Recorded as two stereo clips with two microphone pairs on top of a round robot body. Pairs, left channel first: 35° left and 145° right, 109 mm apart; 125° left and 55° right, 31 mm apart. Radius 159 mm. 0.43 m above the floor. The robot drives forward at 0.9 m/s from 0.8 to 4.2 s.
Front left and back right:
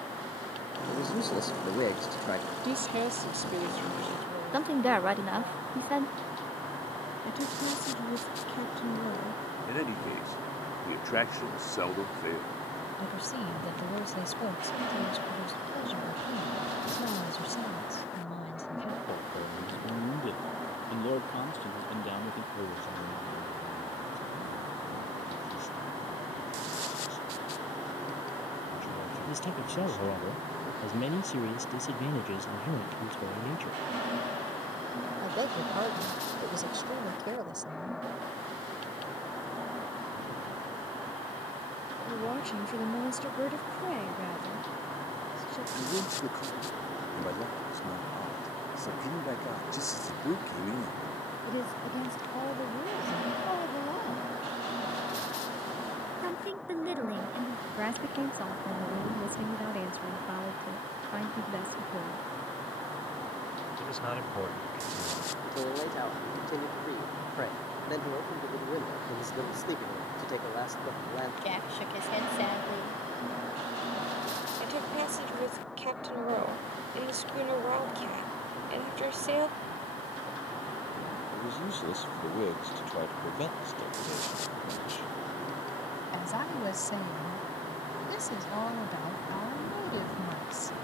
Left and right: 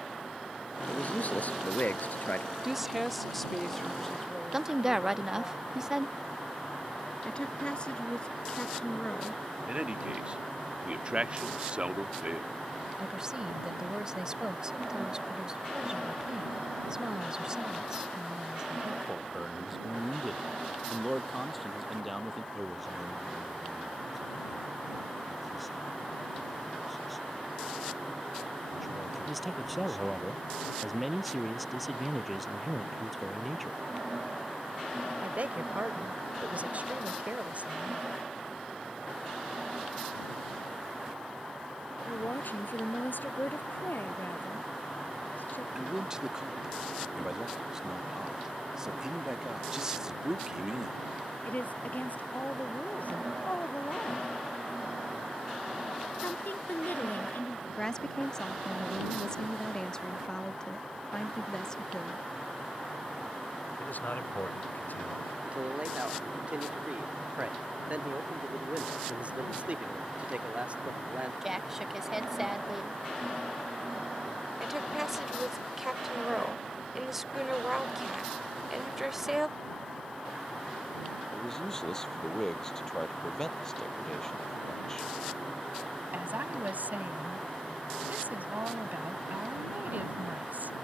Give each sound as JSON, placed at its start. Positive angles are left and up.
{"t": 0.9, "sound": "a man speaking", "azimuth_deg": 85}
{"t": 2.6, "sound": "a woman speaking", "azimuth_deg": -135}
{"t": 4.5, "sound": "a woman speaking", "azimuth_deg": -105}
{"t": 7.2, "sound": "a woman speaking", "azimuth_deg": 65}
{"t": 9.7, "sound": "a man speaking", "azimuth_deg": -15}
{"t": 13.0, "sound": "a woman speaking", "azimuth_deg": 10}
{"t": 19.1, "sound": "a man speaking", "azimuth_deg": 35}
{"t": 22.5, "sound": "a man speaking", "azimuth_deg": 35}
{"t": 29.3, "sound": "a man speaking", "azimuth_deg": 35}
{"t": 35.2, "sound": "a woman speaking", "azimuth_deg": -95}
{"t": 42.0, "sound": "a woman speaking", "azimuth_deg": 120}
{"t": 45.8, "sound": "a man speaking", "azimuth_deg": 5}
{"t": 51.5, "sound": "a woman speaking", "azimuth_deg": 90}
{"t": 56.2, "sound": "a woman speaking", "azimuth_deg": 140}
{"t": 57.7, "sound": "a woman speaking", "azimuth_deg": 160}
{"t": 63.8, "sound": "a man speaking", "azimuth_deg": 115}
{"t": 65.4, "sound": "a man speaking", "azimuth_deg": -15}
{"t": 71.4, "sound": "a woman speaking", "azimuth_deg": 25}
{"t": 74.6, "sound": "a woman speaking", "azimuth_deg": -135}
{"t": 81.3, "sound": "a man speaking", "azimuth_deg": 50}
{"t": 86.1, "sound": "a woman speaking", "azimuth_deg": -25}